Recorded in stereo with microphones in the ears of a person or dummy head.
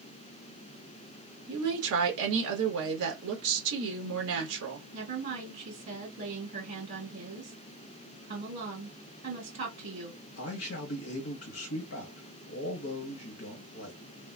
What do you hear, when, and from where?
1.5 s a woman speaking: 70° right (ahead or behind), 1.5 m
4.9 s a woman speaking: 40° right (ahead or behind), 2.5 m
10.4 s a man speaking: 70° left (ahead or behind), 1.0 m